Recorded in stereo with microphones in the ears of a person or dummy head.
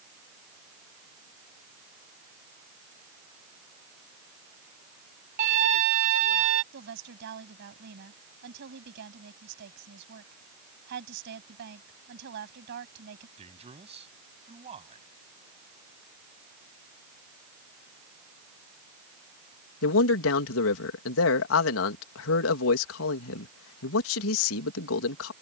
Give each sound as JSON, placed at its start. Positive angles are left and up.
{"t": 5.4, "sound": "a flute", "side_deg": -45}
{"t": 6.7, "sound": "a woman speaking", "side_deg": -55}
{"t": 13.4, "sound": "a man speaking", "side_deg": -30}
{"t": 19.8, "sound": "a man speaking", "side_deg": 75}